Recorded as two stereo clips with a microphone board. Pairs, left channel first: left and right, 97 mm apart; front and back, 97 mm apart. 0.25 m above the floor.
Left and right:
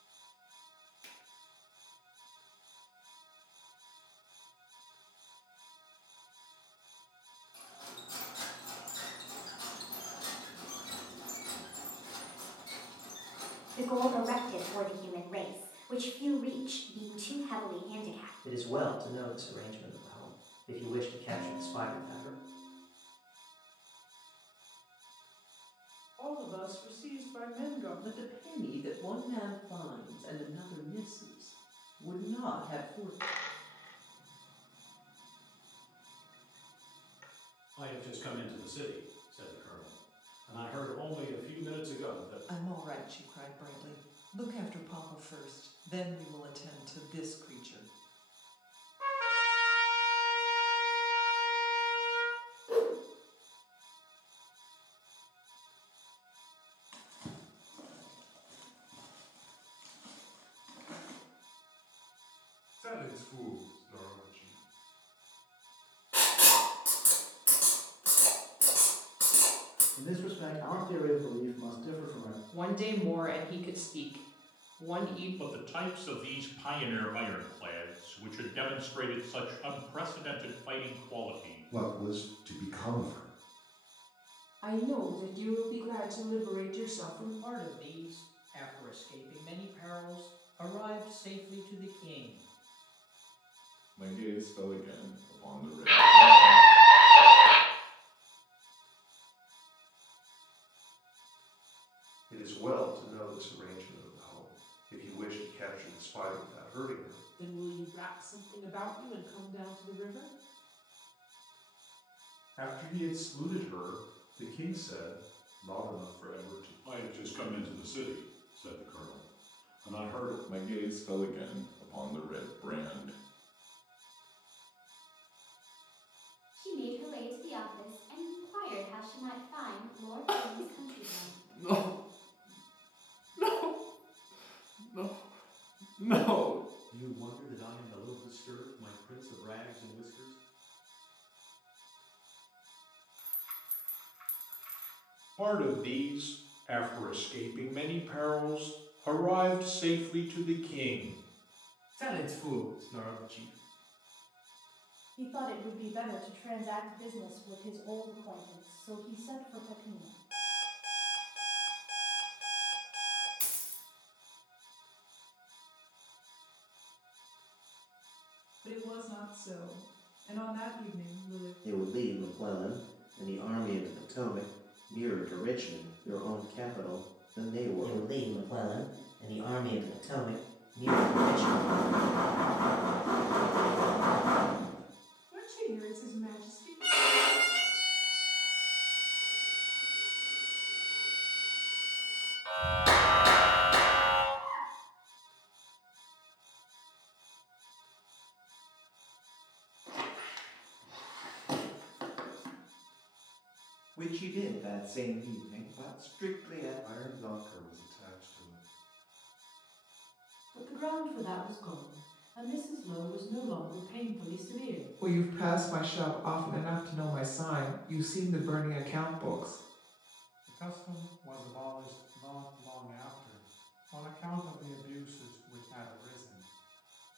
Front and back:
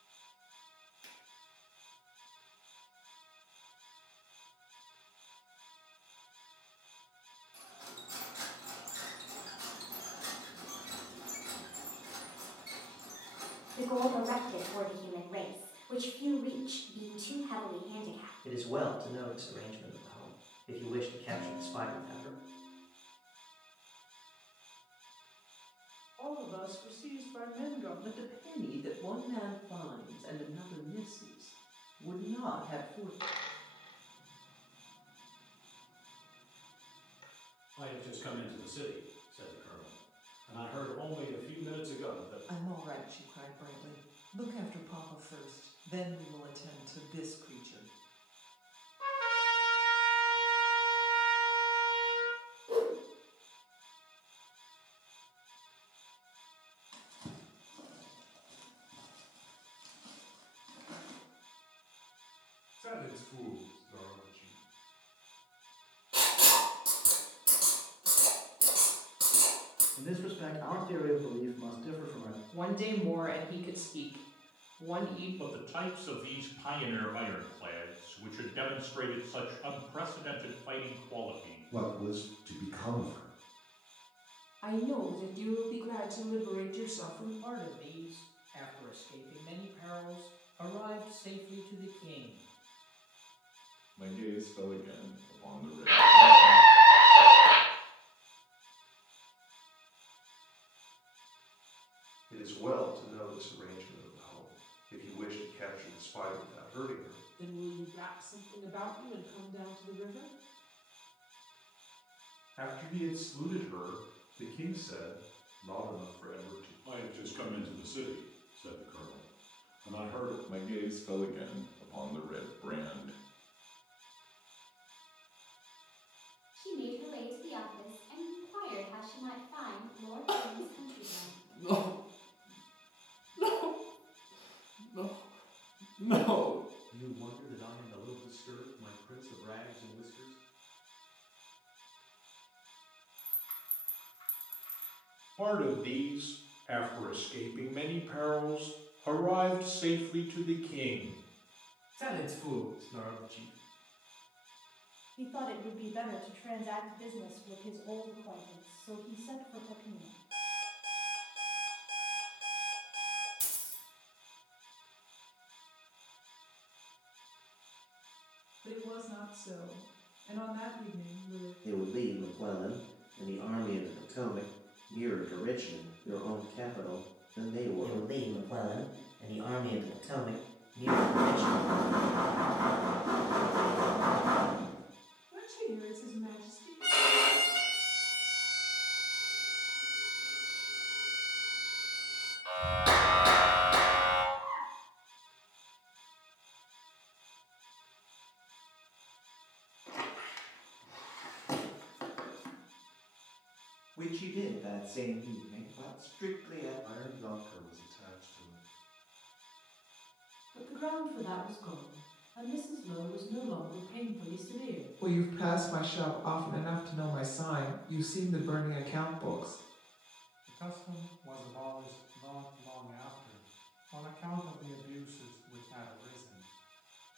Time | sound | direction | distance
1.0 | a finger snap | 135° left | 1.6 m
7.5 | cutlery clinking | 125° left | 1.3 m
13.8 | a woman speaking | 175° left | 1.8 m
18.4 | a man speaking | 105° left | 1.6 m
21.3 | a guitar | 165° left | 1.9 m
26.2 | a woman speaking | 125° right | 1.2 m
28.0 | a woman speaking | 95° left | 1.0 m
33.2 | a dropped coin | 25° left | 0.5 m
37.8 | a man speaking | 35° left | 1.6 m
42.5 | a woman speaking | 175° left | 1.0 m
49.0 | a trumpet | 30° right | 0.8 m
52.7 | a whoosh | 165° right | 1.0 m
56.9 | a drawer | 155° right | 1.3 m
62.8 | a man speaking | 15° left | 2 m
66.1 | writing | 160° left | 1.1 m
70.0 | a man speaking | 80° left | 1.3 m
72.5 | a woman speaking | 145° right | 1.0 m
75.4 | a man speaking | straight behind | 1.2 m
81.7 | a man speaking | 175° right | 1.0 m
84.6 | a woman speaking | 45° right | 1.7 m
87.4 | a man speaking | 155° left | 1.4 m
94.0 | a man speaking | 55° left | 1.3 m
95.9 | a scream | 165° right | 1.1 m
102.3 | a man speaking | 50° right | 1.3 m
107.4 | a woman speaking | 150° left | 2.5 m
112.6 | a man speaking | 65° left | 1.8 m
116.8 | a man speaking | 175° left | 2.5 m
120.5 | a man speaking | 60° left | 1.0 m
126.6 | a woman speaking | 25° left | 1.5 m
130.3 | crying | 15° left | 0.6 m
136.9 | a man speaking | 170° left | 1.5 m
143.2 | a rattle | 10° right | 0.8 m
145.4 | a man speaking | 140° right | 0.9 m
152.0 | a man speaking | 165° left | 1.8 m
155.2 | a woman speaking | 45° right | 1.7 m
160.3 | an alarm clock | 165° right | 1.0 m
163.4 | a dropped coin | 165° left | 1.0 m
168.6 | a woman speaking | 155° left | 1.4 m
171.6 | a man speaking | 30° left | 1.2 m
177.8 | a man speaking | 115° left | 1.7 m
180.9 | knocking | 135° left | 1.5 m
185.3 | a woman speaking | 165° left | 1.7 m
186.8 | a violin | 15° left | 1.9 m
192.4 | a clap | 145° left | 2 m
194.3 | a bird | 145° left | 2.5 m
199.9 | a squeak | 55° right | 0.6 m
204.0 | a man speaking | 40° left | 1.1 m
206.8 | a man speaking | 160° left | 2 m
210.5 | a woman speaking | 15° left | 2.5 m
215.0 | a woman speaking | 20° right | 1.8 m
220.5 | a man speaking | 135° left | 1.0 m